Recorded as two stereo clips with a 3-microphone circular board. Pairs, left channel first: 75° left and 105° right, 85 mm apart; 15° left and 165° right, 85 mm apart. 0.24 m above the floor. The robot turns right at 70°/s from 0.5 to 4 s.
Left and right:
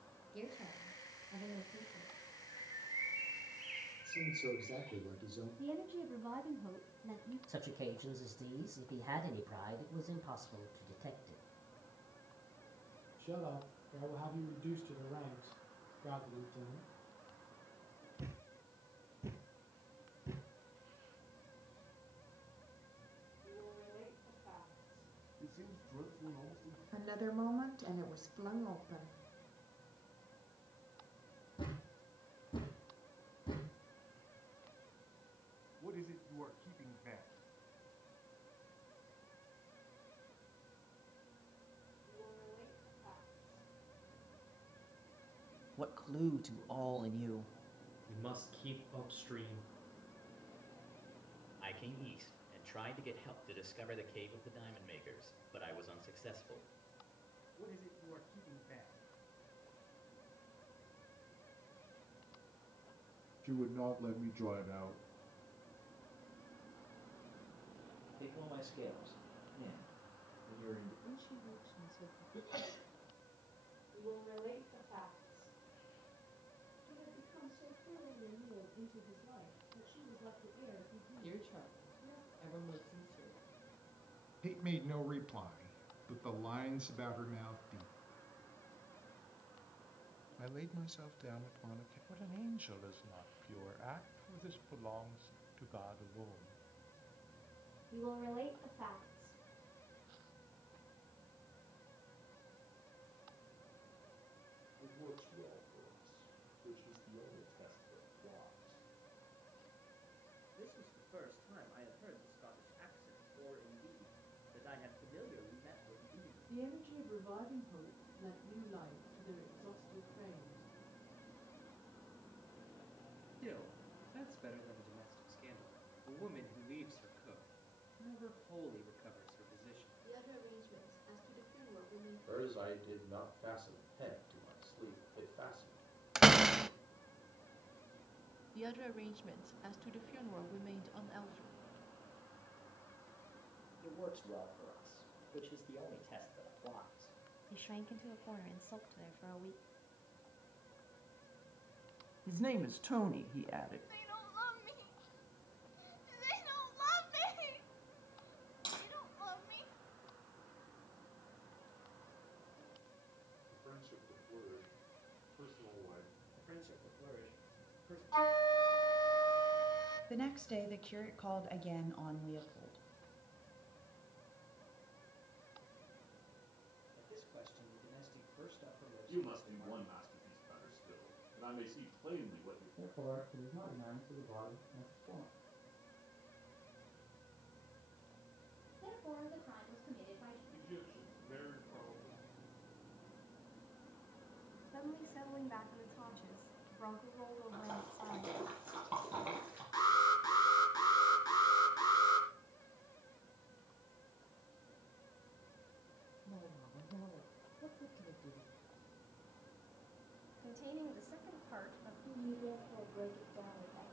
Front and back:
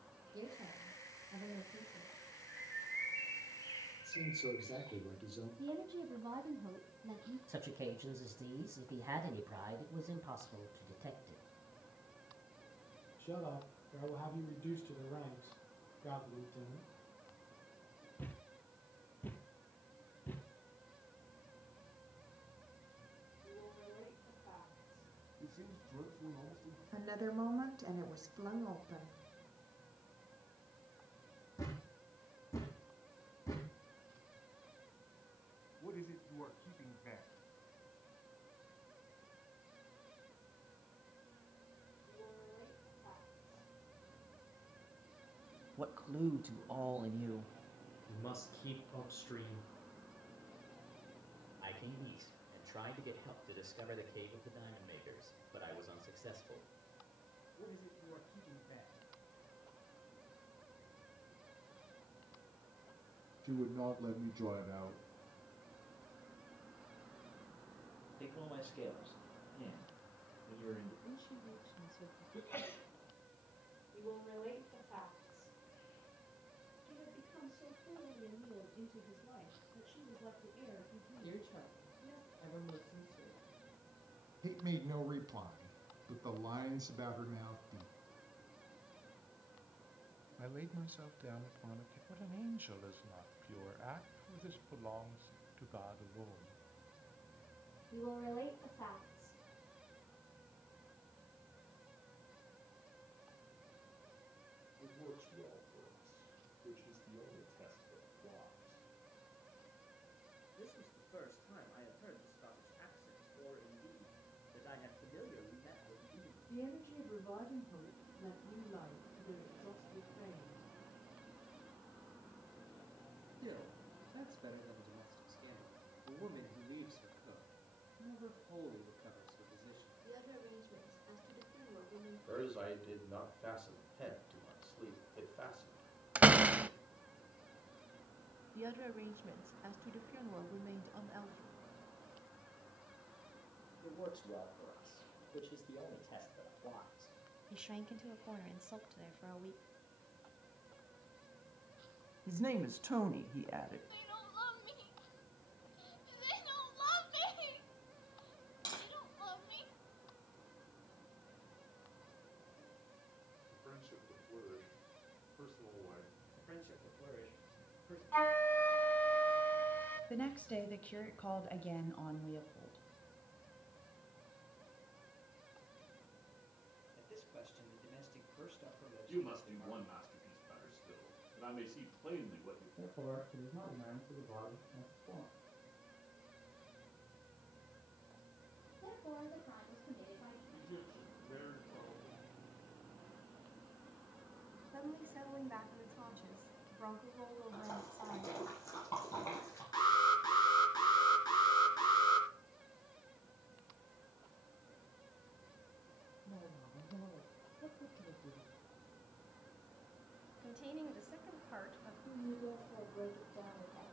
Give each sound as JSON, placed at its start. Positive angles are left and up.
{"t": 0.3, "sound": "a woman speaking", "azimuth_deg": 160, "distance_m": 4.0}
{"t": 2.5, "sound": "a bird", "azimuth_deg": -100, "distance_m": 4.5}
{"t": 4.0, "sound": "a man speaking", "azimuth_deg": -75, "distance_m": 8.5}
{"t": 5.6, "sound": "a woman speaking", "azimuth_deg": -165, "distance_m": 1.5}
{"t": 7.5, "sound": "a man speaking", "azimuth_deg": -130, "distance_m": 1.9}
{"t": 13.2, "sound": "a man speaking", "azimuth_deg": -45, "distance_m": 7.0}
{"t": 18.2, "sound": "a thud", "azimuth_deg": -50, "distance_m": 0.9}
{"t": 23.4, "sound": "a woman speaking", "azimuth_deg": -15, "distance_m": 7.5}
{"t": 25.4, "sound": "a man speaking", "azimuth_deg": -145, "distance_m": 1.7}
{"t": 26.9, "sound": "a woman speaking", "azimuth_deg": -130, "distance_m": 2.5}
{"t": 31.6, "sound": "a thud", "azimuth_deg": 60, "distance_m": 5.5}
{"t": 35.8, "sound": "a man speaking", "azimuth_deg": -40, "distance_m": 2.0}
{"t": 42.1, "sound": "a woman speaking", "azimuth_deg": -15, "distance_m": 7.5}
{"t": 45.8, "sound": "a man speaking", "azimuth_deg": 175, "distance_m": 1.0}
{"t": 48.1, "sound": "a man speaking", "azimuth_deg": -35, "distance_m": 3.5}
{"t": 51.6, "sound": "a man speaking", "azimuth_deg": 160, "distance_m": 4.0}
{"t": 57.6, "sound": "a man speaking", "azimuth_deg": 10, "distance_m": 3.0}
{"t": 63.4, "sound": "a man speaking", "azimuth_deg": -155, "distance_m": 1.7}
{"t": 68.2, "sound": "a man speaking", "azimuth_deg": -60, "distance_m": 9.0}
{"t": 71.0, "sound": "a woman speaking", "azimuth_deg": 45, "distance_m": 3.5}
{"t": 72.3, "sound": "a sneeze", "azimuth_deg": 70, "distance_m": 2.5}
{"t": 73.9, "sound": "a woman speaking", "azimuth_deg": -75, "distance_m": 8.0}
{"t": 76.8, "sound": "a woman speaking", "azimuth_deg": -75, "distance_m": 6.5}
{"t": 81.2, "sound": "a woman speaking", "azimuth_deg": -10, "distance_m": 6.0}
{"t": 84.4, "sound": "a man speaking", "azimuth_deg": 180, "distance_m": 2.0}
{"t": 90.4, "sound": "a man speaking", "azimuth_deg": -175, "distance_m": 1.0}
{"t": 92.1, "sound": "a man speaking", "azimuth_deg": -145, "distance_m": 1.0}
{"t": 97.9, "sound": "a woman speaking", "azimuth_deg": -40, "distance_m": 8.0}
{"t": 104.8, "sound": "a man speaking", "azimuth_deg": -90, "distance_m": 5.0}
{"t": 110.5, "sound": "a man speaking", "azimuth_deg": -40, "distance_m": 3.5}
{"t": 116.5, "sound": "a woman speaking", "azimuth_deg": -40, "distance_m": 9.5}
{"t": 123.4, "sound": "a man speaking", "azimuth_deg": 175, "distance_m": 4.0}
{"t": 130.0, "sound": "a woman speaking", "azimuth_deg": -135, "distance_m": 3.5}
{"t": 132.3, "sound": "a man speaking", "azimuth_deg": -80, "distance_m": 7.0}
{"t": 136.2, "sound": "a door slam", "azimuth_deg": -175, "distance_m": 0.6}
{"t": 138.6, "sound": "a woman speaking", "azimuth_deg": 175, "distance_m": 1.0}
{"t": 143.8, "sound": "a man speaking", "azimuth_deg": 0, "distance_m": 5.5}
{"t": 147.5, "sound": "a woman speaking", "azimuth_deg": 125, "distance_m": 1.2}
{"t": 152.3, "sound": "a woman speaking", "azimuth_deg": -145, "distance_m": 1.1}
{"t": 153.9, "sound": "crying", "azimuth_deg": 20, "distance_m": 0.5}
{"t": 158.7, "sound": "tapping", "azimuth_deg": 50, "distance_m": 4.0}
{"t": 163.5, "sound": "a man speaking", "azimuth_deg": -80, "distance_m": 7.5}
{"t": 166.4, "sound": "a man speaking", "azimuth_deg": -50, "distance_m": 6.5}
{"t": 168.1, "sound": "a flute", "azimuth_deg": 75, "distance_m": 1.5}
{"t": 170.1, "sound": "a woman speaking", "azimuth_deg": 25, "distance_m": 1.5}
{"t": 177.0, "sound": "a man speaking", "azimuth_deg": -75, "distance_m": 5.5}
{"t": 179.1, "sound": "a man speaking", "azimuth_deg": -70, "distance_m": 8.5}
{"t": 182.8, "sound": "a man speaking", "azimuth_deg": -75, "distance_m": 5.0}
{"t": 188.8, "sound": "a woman speaking", "azimuth_deg": -25, "distance_m": 7.0}
{"t": 190.5, "sound": "a man speaking", "azimuth_deg": -5, "distance_m": 4.5}
{"t": 194.7, "sound": "a woman speaking", "azimuth_deg": 135, "distance_m": 2.0}
{"t": 197.5, "sound": "a splash", "azimuth_deg": -35, "distance_m": 7.5}
{"t": 199.7, "sound": "an alarm", "azimuth_deg": 40, "distance_m": 3.5}
{"t": 206.2, "sound": "a woman speaking", "azimuth_deg": 40, "distance_m": 4.5}
{"t": 210.4, "sound": "a woman speaking", "azimuth_deg": -90, "distance_m": 1.5}
{"t": 212.1, "sound": "a woman speaking", "azimuth_deg": -45, "distance_m": 6.5}